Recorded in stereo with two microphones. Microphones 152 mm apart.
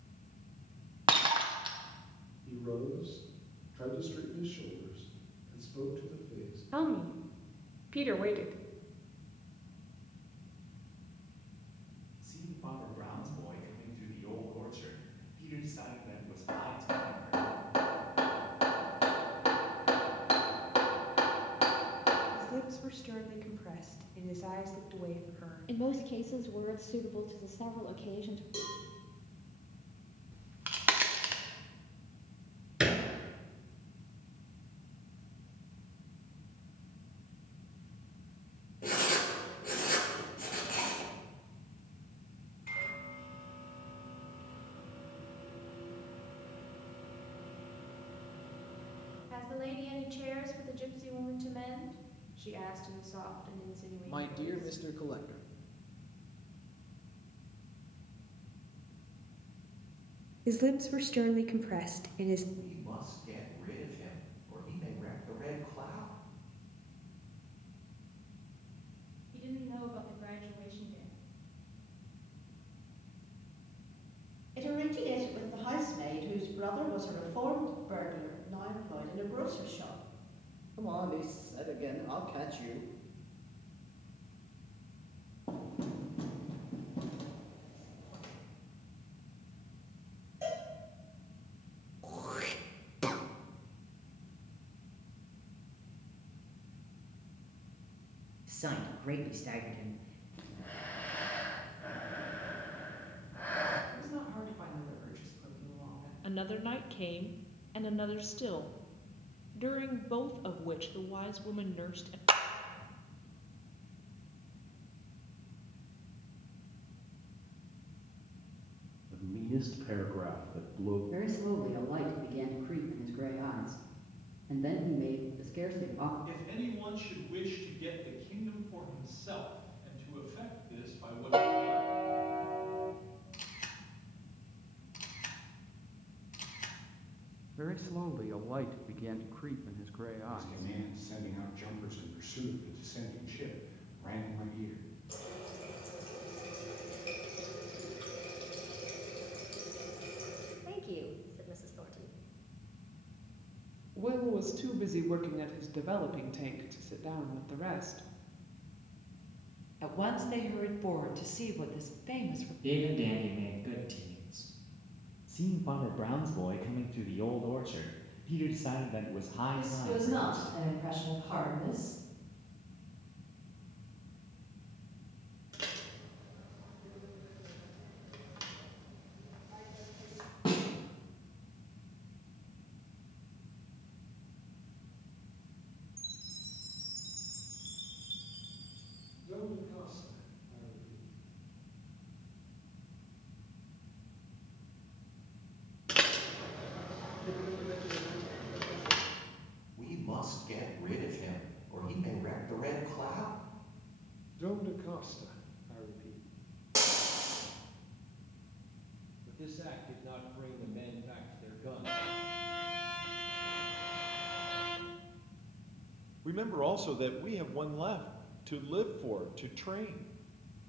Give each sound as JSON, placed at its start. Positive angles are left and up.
{"t": 1.1, "sound": "breaking glass", "side_deg": -35, "distance_m": 0.9}
{"t": 2.5, "sound": "a man speaking", "side_deg": -5, "distance_m": 3.5}
{"t": 6.7, "sound": "a woman speaking", "side_deg": -10, "distance_m": 0.8}
{"t": 12.2, "sound": "a man speaking", "side_deg": 25, "distance_m": 4.0}
{"t": 16.5, "sound": "hammering", "side_deg": 45, "distance_m": 3.0}
{"t": 22.3, "sound": "a woman speaking", "side_deg": -5, "distance_m": 1.2}
{"t": 25.7, "sound": "a woman speaking", "side_deg": 45, "distance_m": 0.6}
{"t": 28.5, "sound": "a cowbell", "side_deg": 40, "distance_m": 2.5}
{"t": 30.3, "sound": "a crack", "side_deg": -10, "distance_m": 0.8}
{"t": 32.8, "sound": "a thud", "side_deg": -5, "distance_m": 1.9}
{"t": 38.8, "sound": "writing", "side_deg": 70, "distance_m": 1.4}
{"t": 42.7, "sound": "a microwave", "side_deg": 75, "distance_m": 3.5}
{"t": 49.3, "sound": "a woman speaking", "side_deg": 0, "distance_m": 2.0}
{"t": 54.0, "sound": "a man speaking", "side_deg": 30, "distance_m": 0.7}
{"t": 60.5, "sound": "a woman speaking", "side_deg": -85, "distance_m": 0.6}
{"t": 62.5, "sound": "a man speaking", "side_deg": -10, "distance_m": 2.5}
{"t": 69.3, "sound": "a woman speaking", "side_deg": -55, "distance_m": 1.5}
{"t": 74.6, "sound": "a woman speaking", "side_deg": -45, "distance_m": 2.0}
{"t": 80.8, "sound": "a man speaking", "side_deg": -40, "distance_m": 1.4}
{"t": 85.5, "sound": "knocking", "side_deg": 35, "distance_m": 1.3}
{"t": 90.4, "sound": "a cowbell", "side_deg": -15, "distance_m": 3.5}
{"t": 92.0, "sound": "throat clearing", "side_deg": 0, "distance_m": 0.6}
{"t": 98.5, "sound": "a man speaking", "side_deg": -70, "distance_m": 1.2}
{"t": 100.3, "sound": "breathing", "side_deg": 10, "distance_m": 0.8}
{"t": 103.9, "sound": "a woman speaking", "side_deg": -25, "distance_m": 3.5}
{"t": 106.2, "sound": "a woman speaking", "side_deg": 45, "distance_m": 0.6}
{"t": 112.3, "sound": "a clap", "side_deg": -40, "distance_m": 0.5}
{"t": 119.1, "sound": "a woman speaking", "side_deg": -30, "distance_m": 0.9}
{"t": 121.1, "sound": "a man speaking", "side_deg": -60, "distance_m": 1.5}
{"t": 126.2, "sound": "a man speaking", "side_deg": -25, "distance_m": 3.5}
{"t": 131.3, "sound": "a piano", "side_deg": -35, "distance_m": 0.7}
{"t": 133.3, "sound": "a camera shutter", "side_deg": 60, "distance_m": 0.6}
{"t": 137.6, "sound": "a man speaking", "side_deg": -15, "distance_m": 0.6}
{"t": 140.3, "sound": "a man speaking", "side_deg": 25, "distance_m": 2.0}
{"t": 145.1, "sound": "a running tap", "side_deg": 35, "distance_m": 1.5}
{"t": 150.7, "sound": "a woman speaking", "side_deg": -15, "distance_m": 1.0}
{"t": 154.0, "sound": "a woman speaking", "side_deg": -45, "distance_m": 0.9}
{"t": 159.8, "sound": "a woman speaking", "side_deg": 55, "distance_m": 1.0}
{"t": 162.6, "sound": "a man speaking", "side_deg": -55, "distance_m": 1.9}
{"t": 165.3, "sound": "a man speaking", "side_deg": 40, "distance_m": 0.6}
{"t": 169.6, "sound": "a woman speaking", "side_deg": -30, "distance_m": 4.0}
{"t": 175.5, "sound": "dishes clattering", "side_deg": -25, "distance_m": 1.2}
{"t": 180.4, "sound": "a snare drum", "side_deg": 35, "distance_m": 1.8}
{"t": 186.0, "sound": "a chime", "side_deg": -15, "distance_m": 0.9}
{"t": 189.2, "sound": "a man speaking", "side_deg": 20, "distance_m": 3.5}
{"t": 195.9, "sound": "dishes clattering", "side_deg": 5, "distance_m": 0.9}
{"t": 199.8, "sound": "a man speaking", "side_deg": 65, "distance_m": 2.5}
{"t": 204.4, "sound": "a man speaking", "side_deg": 10, "distance_m": 1.1}
{"t": 206.8, "sound": "frying", "side_deg": -20, "distance_m": 1.3}
{"t": 209.3, "sound": "a man speaking", "side_deg": -70, "distance_m": 1.0}
{"t": 211.8, "sound": "a violin", "side_deg": 5, "distance_m": 0.8}
{"t": 216.2, "sound": "a man speaking", "side_deg": -40, "distance_m": 0.5}